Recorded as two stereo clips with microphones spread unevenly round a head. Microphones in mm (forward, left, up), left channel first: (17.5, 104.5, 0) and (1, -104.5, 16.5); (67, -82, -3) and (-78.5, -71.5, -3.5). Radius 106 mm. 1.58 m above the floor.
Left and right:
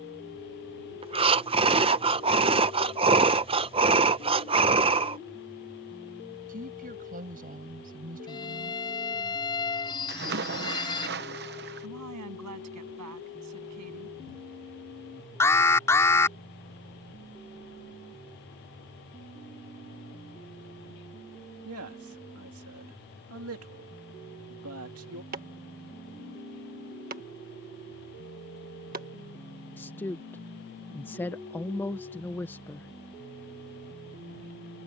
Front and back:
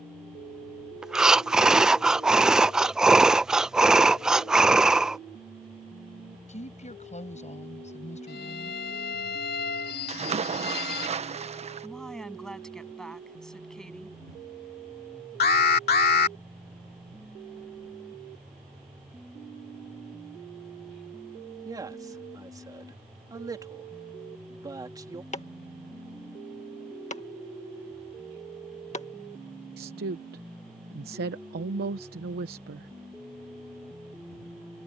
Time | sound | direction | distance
1.0 | breathing | 100° right | ?
6.5 | a woman speaking | 45° right | ?
8.3 | a violin | 15° left | ?
10.1 | a splash | 140° right | ?
11.8 | a woman speaking | 90° right | ?
15.4 | an alarm | 5° left | ?
21.6 | a man speaking | 120° right | ?
25.3 | chopping | 45° right | ?
29.8 | a woman speaking | 165° left | ?